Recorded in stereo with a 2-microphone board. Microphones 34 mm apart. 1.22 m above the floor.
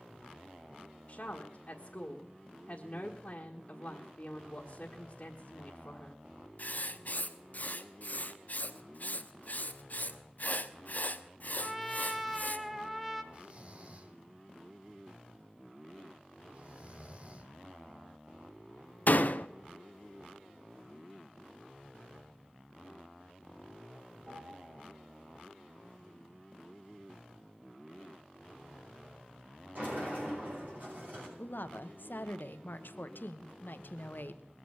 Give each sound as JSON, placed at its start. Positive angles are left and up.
{"t": 1.1, "sound": "a woman speaking", "side_deg": 45, "distance_m": 1.5}
{"t": 6.6, "sound": "writing", "side_deg": 50, "distance_m": 0.9}
{"t": 11.6, "sound": "a trumpet", "side_deg": 0, "distance_m": 1.0}
{"t": 13.3, "sound": "snoring", "side_deg": -35, "distance_m": 1.2}
{"t": 19.1, "sound": "a door slam", "side_deg": 55, "distance_m": 0.6}
{"t": 24.2, "sound": "a piano", "side_deg": -50, "distance_m": 8.5}
{"t": 29.8, "sound": "a sliding door", "side_deg": -55, "distance_m": 6.5}
{"t": 31.4, "sound": "a woman speaking", "side_deg": 70, "distance_m": 1.0}